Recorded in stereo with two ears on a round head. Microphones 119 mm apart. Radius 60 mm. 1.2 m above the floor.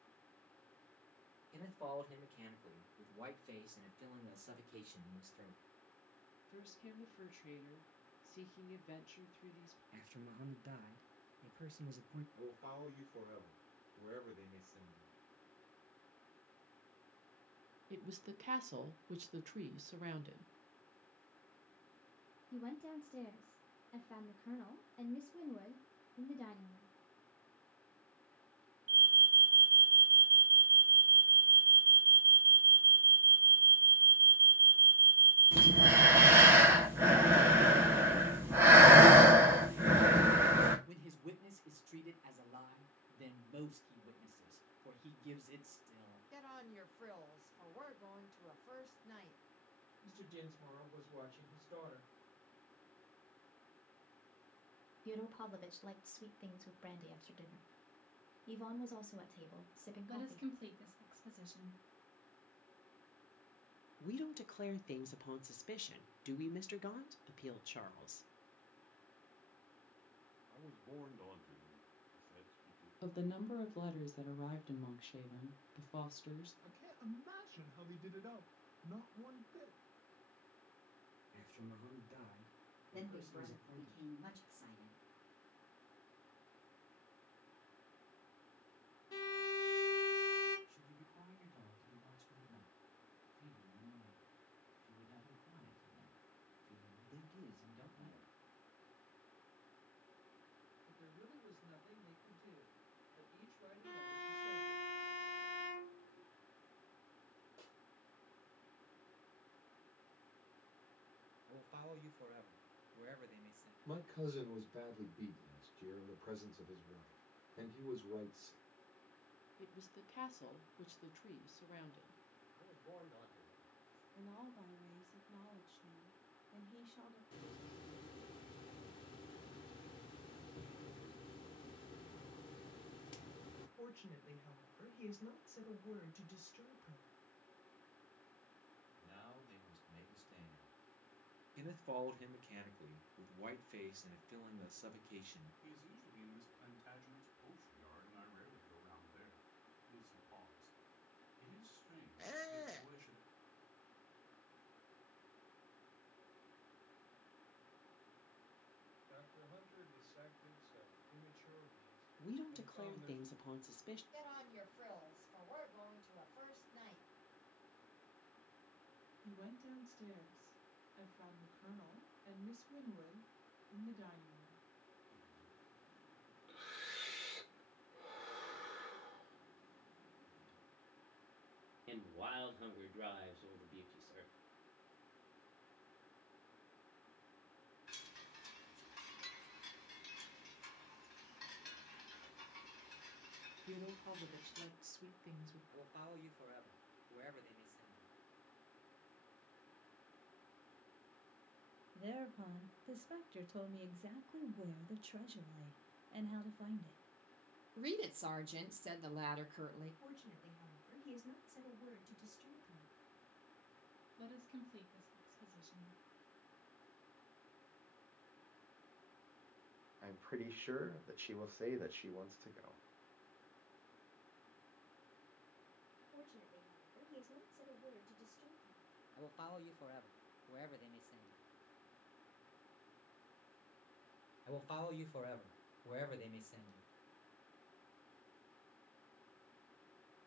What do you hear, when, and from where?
1.5 s a man speaking: 5° right (ahead or behind), 2 m; by 5.6 s 65° right (ahead or behind), 1.2 m
6.5 s a woman speaking: 55° left (ahead or behind), 0.6 m
9.9 s a man speaking: 65° right (ahead or behind), 0.5 m
12.3 s a man speaking: 75° right (ahead or behind), 1.0 m
17.9 s a woman speaking: 55° right (ahead or behind), 0.5 m
22.5 s a woman speaking: 10° left (ahead or behind), 0.5 m
28.9 s an alarm: 60° right (ahead or behind), 1.0 m
35.5 s breathing: 15° right (ahead or behind), 0.7 m
40.9 s a man speaking: 50° right (ahead or behind), 0.9 m
46.3 s a woman speaking: centre (ahead or behind), 0.5 m
50.0 s a woman speaking: 35° right (ahead or behind), 1.7 m
55.0 s a woman speaking: 10° left (ahead or behind), 1.0 m
60.1 s a woman speaking: 35° right (ahead or behind), 1.0 m
64.0 s a woman speaking: 70° left (ahead or behind), 0.6 m
70.5 s a man speaking: 15° right (ahead or behind), 0.7 m
73.0 s a woman speaking: 40° left (ahead or behind), 0.6 m
76.6 s a man speaking: 25° right (ahead or behind), 0.6 m
81.3 s a man speaking: 60° right (ahead or behind), 1.3 m
82.9 s a woman speaking: 35° right (ahead or behind), 1.5 m
89.1 s a violin: 30° left (ahead or behind), 0.6 m
90.7 s a man speaking: centre (ahead or behind), 2.5 m
97.1 s a man speaking: 45° right (ahead or behind), 2 m
100.9 s a woman speaking: 35° right (ahead or behind), 2 m
103.8 s a violin: 10° right (ahead or behind), 2 m
107.6 s a snare drum: 25° right (ahead or behind), 1.6 m
111.5 s a man speaking: 70° right (ahead or behind), 0.6 m
113.8 s a man speaking: 25° right (ahead or behind), 2 m
119.6 s a woman speaking: 55° left (ahead or behind), 0.6 m
122.5 s a man speaking: 20° left (ahead or behind), 1.8 m
124.2 s a woman speaking: centre (ahead or behind), 0.8 m
127.3 s a hiss: 40° left (ahead or behind), 0.8 m
133.8 s a woman speaking: 20° left (ahead or behind), 1.9 m
139.0 s a man speaking: centre (ahead or behind), 2.0 m
141.6 s a man speaking: 70° right (ahead or behind), 0.8 m
145.6 s a man speaking: 10° right (ahead or behind), 2 m
152.2 s a squeak: centre (ahead or behind), 0.6 m
159.1 s a man speaking: 30° right (ahead or behind), 2 m
162.2 s a woman speaking: 35° left (ahead or behind), 0.6 m
164.1 s a woman speaking: 40° right (ahead or behind), 2.5 m
169.2 s a woman speaking: 20° right (ahead or behind), 1.5 m
175.1 s breathing: centre (ahead or behind), 1.0 m
181.9 s a man speaking: 45° right (ahead or behind), 0.8 m
187.9 s a chime: 5° right (ahead or behind), 2 m
193.7 s a woman speaking: 70° right (ahead or behind), 0.9 m
195.7 s a man speaking: 65° right (ahead or behind), 1.0 m
201.9 s a woman speaking: 40° right (ahead or behind), 0.6 m
207.8 s a woman speaking: 40° right (ahead or behind), 0.7 m
210.0 s a woman speaking: centre (ahead or behind), 2 m
214.2 s a woman speaking: 35° right (ahead or behind), 1.0 m
220.0 s a man speaking: 15° right (ahead or behind), 0.7 m
226.1 s a woman speaking: 50° right (ahead or behind), 1.5 m
229.2 s a man speaking: 35° left (ahead or behind), 0.5 m
234.5 s a man speaking: 45° left (ahead or behind), 1.1 m